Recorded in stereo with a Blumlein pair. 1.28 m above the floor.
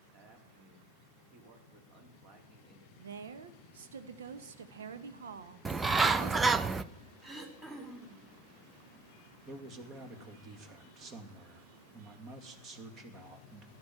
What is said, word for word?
After he worked with unflagging. There stood the ghost of Harrowby Hall. There was a radical defect somewhere, and I must search it out and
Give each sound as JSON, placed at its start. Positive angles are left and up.
{"t": 0.1, "sound": "a man speaking", "azimuth_deg": -35, "distance_m": 3.5}
{"t": 3.0, "sound": "a woman speaking", "azimuth_deg": -65, "distance_m": 1.3}
{"t": 5.7, "sound": "a bird", "azimuth_deg": -15, "distance_m": 0.6}
{"t": 7.2, "sound": "throat clearing", "azimuth_deg": -15, "distance_m": 2.5}
{"t": 9.4, "sound": "a man speaking", "azimuth_deg": -30, "distance_m": 2.0}